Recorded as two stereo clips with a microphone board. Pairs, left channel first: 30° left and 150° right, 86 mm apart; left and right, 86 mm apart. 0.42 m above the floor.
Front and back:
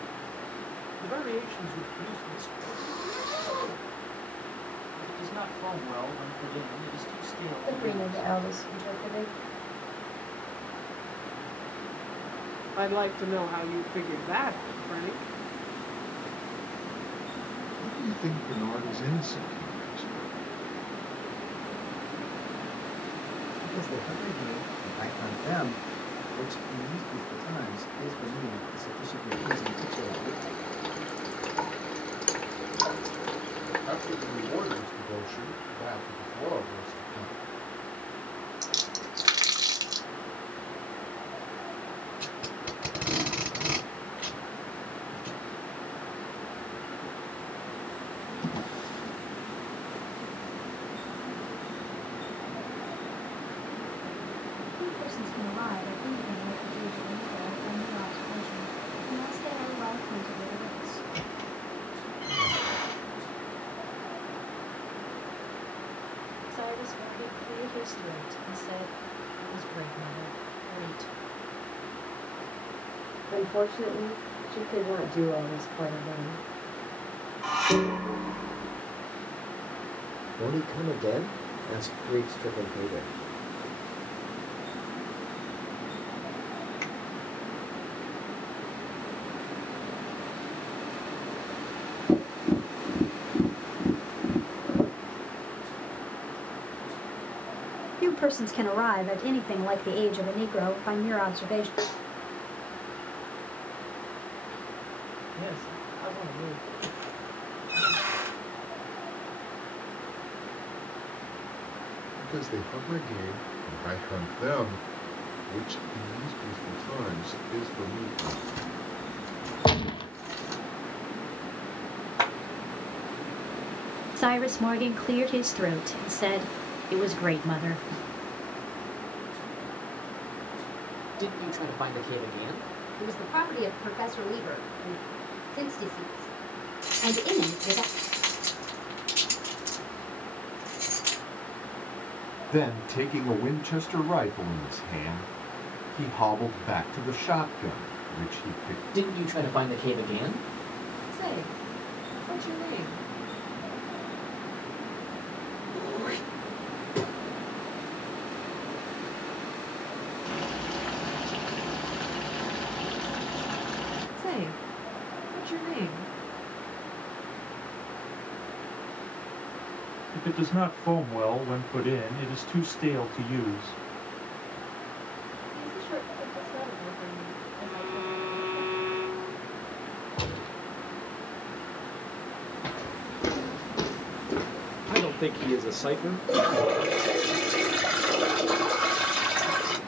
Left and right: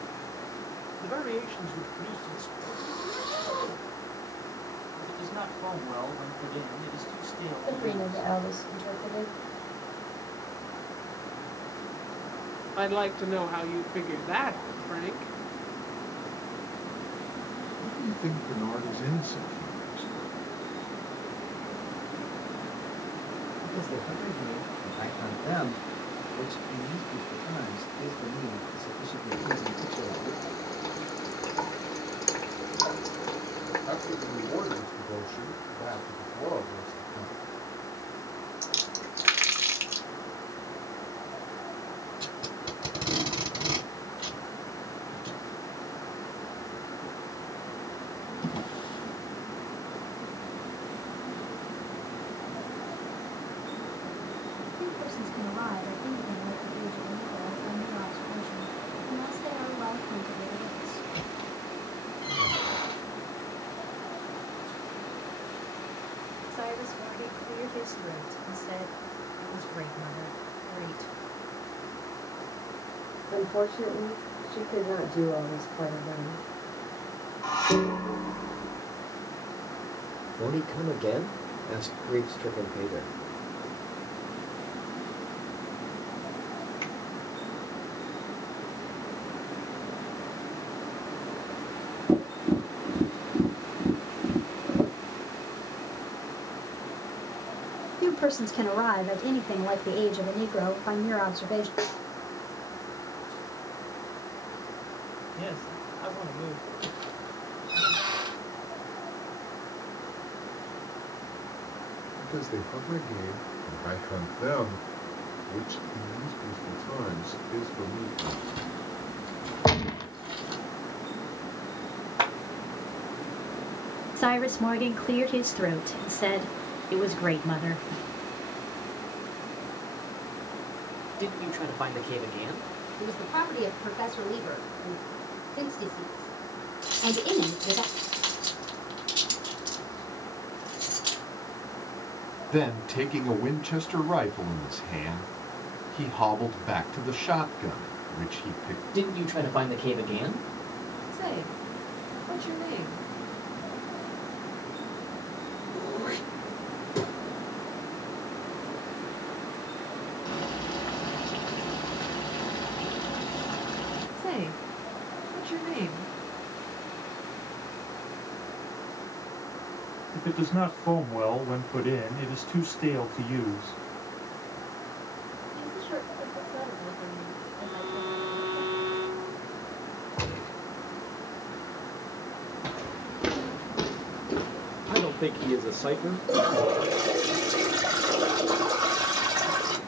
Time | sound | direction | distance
1.0 | a man speaking | 150° left | 1.3 m
2.6 | a zipper | 70° left | 2.5 m
5.0 | a man speaking | 120° right | 2.0 m
7.7 | a woman speaking | 80° left | 2.5 m
12.8 | a woman speaking | 160° right | 0.9 m
17.8 | a man speaking | 80° left | 0.7 m
23.6 | a man speaking | 70° left | 2.5 m
29.3 | a running tap | 100° left | 0.6 m
33.9 | a man speaking | 125° left | 1.8 m
38.6 | a splash | 140° right | 0.5 m
42.2 | tape being pulled | 75° right | 2 m
48.4 | a drawer | 65° left | 0.7 m
54.8 | a woman speaking | 130° right | 1.7 m
61.0 | a squeak | 85° left | 2.5 m
66.5 | a woman speaking | 145° right | 1.3 m
73.3 | a woman speaking | 110° left | 1.7 m
77.4 | dishes clattering | 125° left | 1.0 m
80.4 | a man speaking | 160° right | 1.3 m
86.8 | a finger snap | 80° left | 2.5 m
92.1 | tapping | 55° right | 0.9 m
98.0 | a woman speaking | 100° left | 1.1 m
101.8 | a snare drum | 50° left | 0.6 m
105.4 | a man speaking | 160° left | 1.2 m
106.7 | a squeak | 95° right | 0.6 m
112.2 | a man speaking | 130° left | 1.2 m
118.2 | crumpling | 90° right | 1.9 m
119.7 | a gunshot | 50° left | 0.5 m
122.2 | a clap | 110° right | 1.9 m
124.2 | a woman speaking | 140° left | 1.0 m
127.9 | a snare drum | 120° right | 1.9 m
131.2 | a man speaking | 140° right | 1.0 m
133.0 | a woman speaking | 70° left | 2.5 m
136.8 | keys jangling | 90° right | 1.6 m
142.5 | a man speaking | 15° right | 1.5 m
148.9 | a man speaking | 110° right | 1.3 m
151.1 | a woman speaking | 120° right | 2.5 m
155.7 | throat clearing | 95° left | 1.8 m
160.2 | boiling | 115° left | 2.0 m
164.2 | a woman speaking | 120° right | 1.0 m
170.1 | a man speaking | 85° left | 1.6 m
175.5 | a woman speaking | 95° right | 1.4 m
177.6 | a violin | 85° right | 1.3 m
180.2 | a gunshot | 30° left | 0.9 m
182.6 | footsteps | 40° right | 1.2 m
184.9 | a man speaking | 65° right | 0.8 m
186.3 | a toilet flushing | 75° right | 2.5 m